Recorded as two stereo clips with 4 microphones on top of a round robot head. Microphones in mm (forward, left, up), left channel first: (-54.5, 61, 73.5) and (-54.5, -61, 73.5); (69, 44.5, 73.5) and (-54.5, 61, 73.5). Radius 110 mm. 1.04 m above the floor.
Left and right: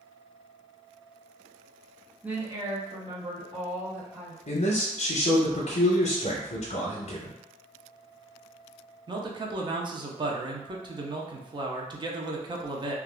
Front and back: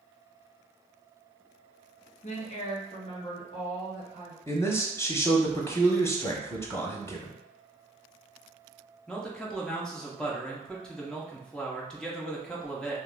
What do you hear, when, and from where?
2.2 s a woman speaking: 10° right, 0.7 m; by 4.4 s 65° right, 1.6 m
4.5 s a man speaking: 60° left, 0.6 m
9.1 s a man speaking: 90° right, 0.7 m